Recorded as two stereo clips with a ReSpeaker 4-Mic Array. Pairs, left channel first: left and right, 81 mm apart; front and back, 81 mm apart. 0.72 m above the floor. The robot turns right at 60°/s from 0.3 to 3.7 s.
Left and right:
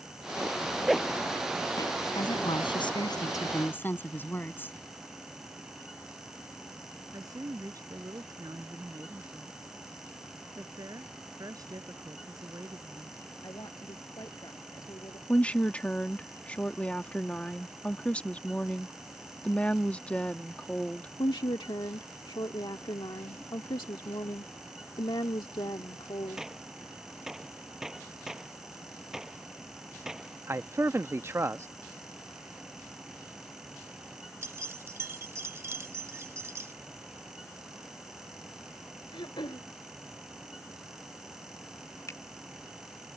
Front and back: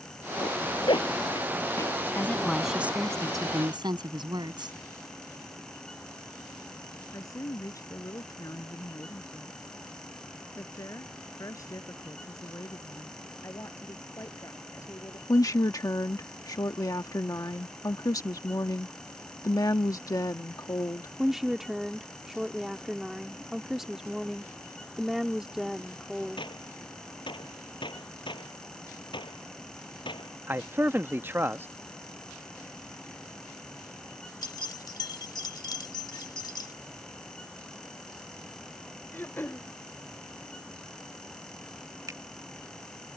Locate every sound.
0.4 s a zipper: 35° right; by 2.0 s 60° left
2.1 s a woman speaking: 65° left; by 4.8 s 155° left
7.1 s a woman speaking: 50° right
13.4 s a woman speaking: 55° left
15.3 s a woman speaking: 20° left
21.2 s a woman speaking: 95° left
26.4 s a gunshot: 5° right
30.5 s a man speaking: 130° right
34.4 s keys jangling: 35° right
39.1 s throat clearing: 65° left
42.1 s a finger snap: 135° left